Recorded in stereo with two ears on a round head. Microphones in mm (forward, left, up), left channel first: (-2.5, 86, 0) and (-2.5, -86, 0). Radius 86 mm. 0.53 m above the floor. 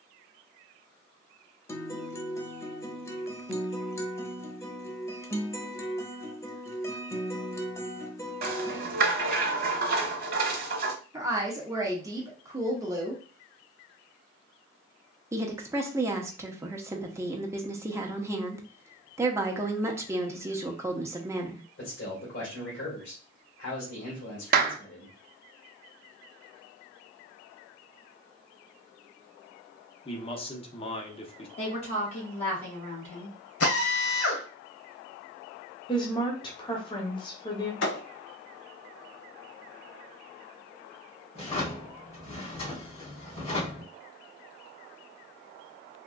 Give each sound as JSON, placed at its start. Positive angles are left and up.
{"t": 1.7, "sound": "a guitar", "side_deg": 15, "distance_m": 0.5}
{"t": 8.4, "sound": "a rattle", "side_deg": -50, "distance_m": 1.0}
{"t": 11.1, "sound": "a woman speaking", "side_deg": -20, "distance_m": 0.8}
{"t": 15.3, "sound": "a woman speaking", "side_deg": -15, "distance_m": 0.6}
{"t": 21.8, "sound": "a man speaking", "side_deg": 55, "distance_m": 1.9}
{"t": 24.5, "sound": "a clap", "side_deg": -45, "distance_m": 0.6}
{"t": 30.1, "sound": "a man speaking", "side_deg": 30, "distance_m": 0.7}
{"t": 31.6, "sound": "a woman speaking", "side_deg": 35, "distance_m": 1.6}
{"t": 33.6, "sound": "a drill", "side_deg": 80, "distance_m": 1.3}
{"t": 35.9, "sound": "a woman speaking", "side_deg": 25, "distance_m": 1.0}
{"t": 37.8, "sound": "a thud", "side_deg": 65, "distance_m": 0.8}
{"t": 41.4, "sound": "a drawer", "side_deg": 30, "distance_m": 1.8}